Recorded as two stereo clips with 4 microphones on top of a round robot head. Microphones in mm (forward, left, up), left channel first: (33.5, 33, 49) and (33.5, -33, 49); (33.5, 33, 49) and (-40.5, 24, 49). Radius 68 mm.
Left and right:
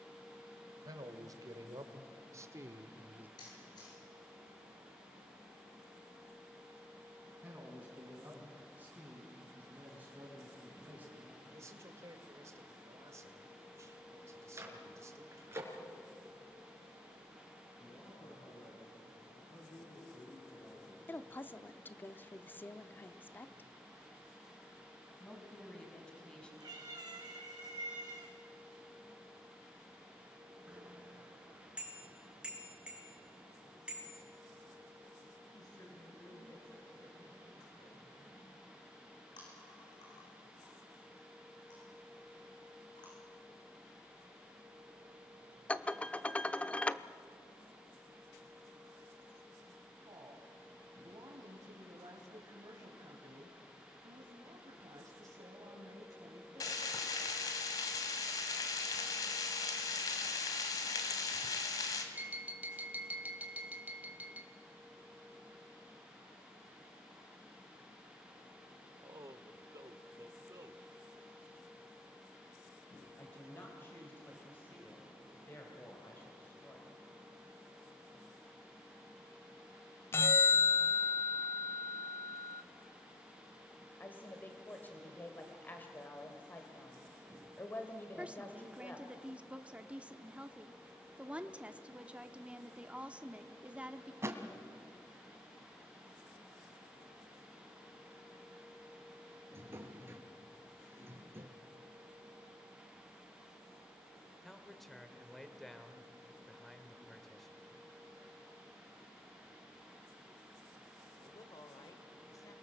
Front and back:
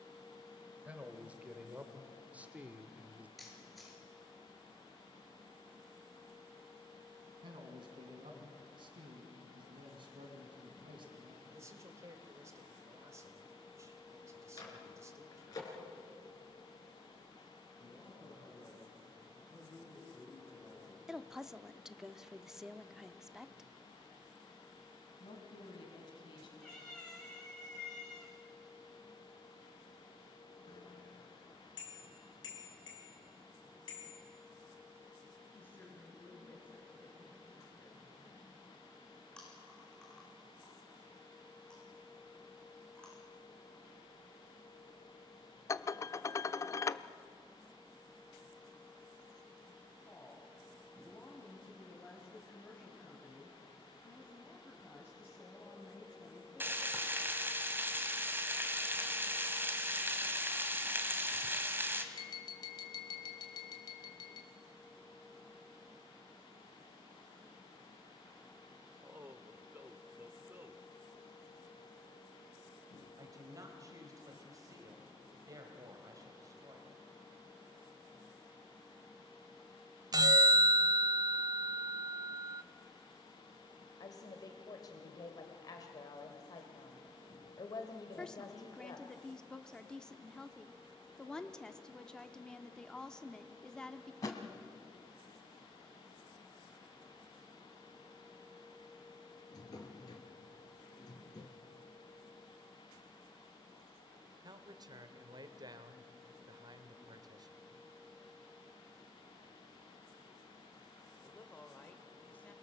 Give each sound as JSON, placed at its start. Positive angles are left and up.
{"t": 0.8, "sound": "a man speaking", "azimuth_deg": -100, "distance_m": 2.5}
{"t": 3.4, "sound": "a camera shutter", "azimuth_deg": 100, "distance_m": 10.0}
{"t": 7.4, "sound": "a man speaking", "azimuth_deg": -160, "distance_m": 3.5}
{"t": 11.5, "sound": "a man speaking", "azimuth_deg": -125, "distance_m": 2.5}
{"t": 14.6, "sound": "a microwave", "azimuth_deg": -40, "distance_m": 5.0}
{"t": 17.8, "sound": "a man speaking", "azimuth_deg": 55, "distance_m": 6.0}
{"t": 21.1, "sound": "a woman speaking", "azimuth_deg": 110, "distance_m": 0.9}
{"t": 25.2, "sound": "a woman speaking", "azimuth_deg": 15, "distance_m": 4.0}
{"t": 26.6, "sound": "a cat meowing", "azimuth_deg": -70, "distance_m": 4.5}
{"t": 30.7, "sound": "a bicycle bell", "azimuth_deg": -15, "distance_m": 4.5}
{"t": 35.5, "sound": "a woman speaking", "azimuth_deg": 70, "distance_m": 7.5}
{"t": 39.4, "sound": "chewing", "azimuth_deg": 85, "distance_m": 8.5}
{"t": 45.7, "sound": "dishes clattering", "azimuth_deg": 30, "distance_m": 0.8}
{"t": 50.1, "sound": "a woman speaking", "azimuth_deg": -60, "distance_m": 4.0}
{"t": 56.6, "sound": "frying", "azimuth_deg": 125, "distance_m": 2.5}
{"t": 62.1, "sound": "tapping", "azimuth_deg": -25, "distance_m": 3.0}
{"t": 69.0, "sound": "a man speaking", "azimuth_deg": -115, "distance_m": 1.1}
{"t": 73.2, "sound": "a woman speaking", "azimuth_deg": 150, "distance_m": 3.0}
{"t": 80.1, "sound": "a bell", "azimuth_deg": 150, "distance_m": 0.6}
{"t": 84.0, "sound": "a woman speaking", "azimuth_deg": 35, "distance_m": 2.0}
{"t": 88.2, "sound": "a woman speaking", "azimuth_deg": -55, "distance_m": 1.1}
{"t": 94.2, "sound": "a thud", "azimuth_deg": -40, "distance_m": 2.0}
{"t": 99.5, "sound": "a drawer", "azimuth_deg": -35, "distance_m": 2.5}
{"t": 104.4, "sound": "a man speaking", "azimuth_deg": 175, "distance_m": 1.4}
{"t": 111.2, "sound": "a man speaking", "azimuth_deg": 75, "distance_m": 1.7}